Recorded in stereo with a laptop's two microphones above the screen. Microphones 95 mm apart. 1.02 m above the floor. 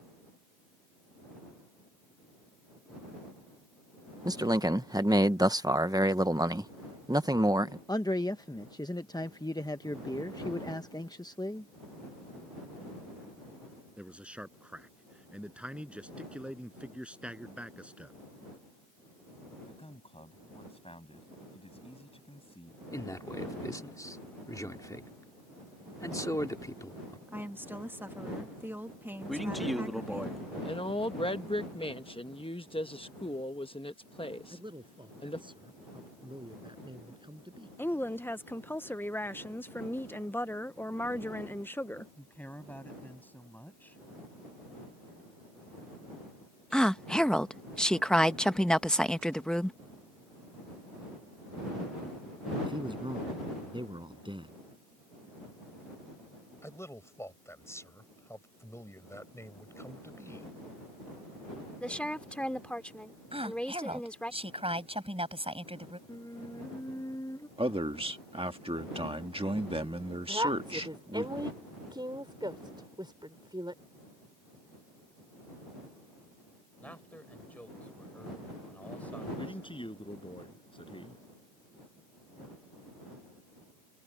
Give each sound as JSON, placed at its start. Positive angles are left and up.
{"t": 4.2, "sound": "a man speaking", "side_deg": -40}
{"t": 7.9, "sound": "a man speaking", "side_deg": 45}
{"t": 14.0, "sound": "a man speaking", "side_deg": -10}
{"t": 19.7, "sound": "a man speaking", "side_deg": 85}
{"t": 22.9, "sound": "a man speaking", "side_deg": 35}
{"t": 27.3, "sound": "a woman speaking", "side_deg": -20}
{"t": 29.3, "sound": "a man speaking", "side_deg": 0}
{"t": 30.6, "sound": "a woman speaking", "side_deg": 70}
{"t": 34.5, "sound": "a man speaking", "side_deg": -55}
{"t": 37.8, "sound": "a woman speaking", "side_deg": 20}
{"t": 42.2, "sound": "a woman speaking", "side_deg": 20}
{"t": 46.7, "sound": "a woman speaking", "side_deg": 10}
{"t": 52.6, "sound": "a man speaking", "side_deg": -55}
{"t": 56.6, "sound": "a man speaking", "side_deg": 30}
{"t": 61.8, "sound": "a woman speaking", "side_deg": 10}
{"t": 63.3, "sound": "a woman speaking", "side_deg": -90}
{"t": 66.1, "sound": "a flute", "side_deg": 35}
{"t": 67.6, "sound": "a man speaking", "side_deg": -75}
{"t": 70.3, "sound": "a woman speaking", "side_deg": -50}
{"t": 76.8, "sound": "a man speaking", "side_deg": 15}
{"t": 79.4, "sound": "a man speaking", "side_deg": 65}